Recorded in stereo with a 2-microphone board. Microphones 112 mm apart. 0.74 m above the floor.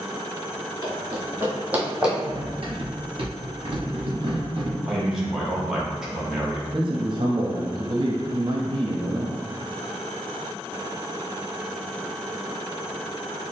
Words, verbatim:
Playing music in my own language when I'm married. Vincent was humbled and to believe he might be in the know.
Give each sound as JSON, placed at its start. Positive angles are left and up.
{"t": 0.8, "sound": "running footsteps", "side_deg": -35, "distance_m": 1.0}
{"t": 2.3, "sound": "cutlery clinking", "side_deg": -50, "distance_m": 0.8}
{"t": 4.9, "sound": "a man speaking", "side_deg": -5, "distance_m": 0.9}
{"t": 6.7, "sound": "a man speaking", "side_deg": -45, "distance_m": 0.7}